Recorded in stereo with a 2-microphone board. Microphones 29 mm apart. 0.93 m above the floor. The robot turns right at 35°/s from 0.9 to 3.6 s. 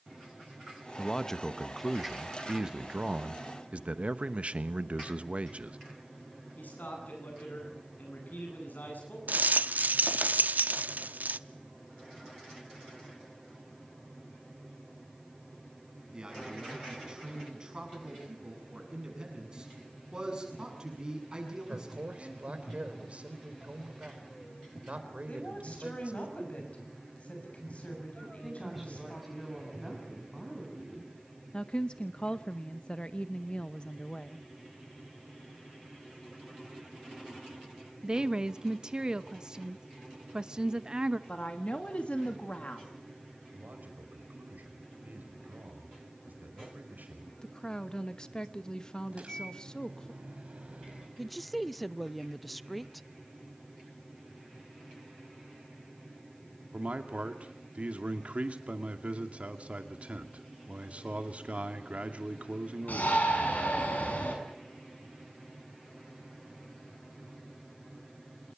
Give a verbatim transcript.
The logical conclusion, easily drawn, is that every machine reduces wages. He stopped and looked at her and repeated with his eyes full. The idea that training tropical people for independence was thought to be idealistic. Her coarse black hair was simply combed back, not braided into plaits. They were stirring up a bit, said the conservative. I think I should like to know all about them, if I were you. Now Coonskin called for me and said our evening meal was underway. They raised material questions, questions of agriculture. But I know it is in the ground. The crowd unexpectedly found itself so close. Did you see, said William the Discreet. For my part, these were increased by my visits outside the tent, when I saw the sky gradually closing over.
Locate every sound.
1.0 s a man speaking: 150° left, 1.0 m; by 5.8 s 115° right, 1.0 m
6.6 s a man speaking: 85° left, 9 m
9.3 s a rattle: 70° right (ahead or behind), 0.6 m
16.1 s a man speaking: 25° right (ahead or behind), 7 m
21.7 s a man speaking: 45° right (ahead or behind), 3.5 m
25.3 s a woman speaking: 45° left (ahead or behind), 7.5 m
28.2 s a woman speaking: centre (ahead or behind), 5.5 m
31.5 s a woman speaking: 35° left (ahead or behind), 0.7 m
38.0 s a woman speaking: 30° right (ahead or behind), 1.0 m
41.3 s a woman speaking: 45° left (ahead or behind), 1.9 m
43.5 s a man speaking: 75° right (ahead or behind), 5.5 m
47.4 s a woman speaking: 25° left (ahead or behind), 1.1 m
49.1 s a microwave: 45° right (ahead or behind), 4.5 m
51.2 s a woman speaking: centre (ahead or behind), 0.5 m
56.7 s a man speaking: 50° right (ahead or behind), 2.5 m
62.9 s a shout: 70° left (ahead or behind), 7 m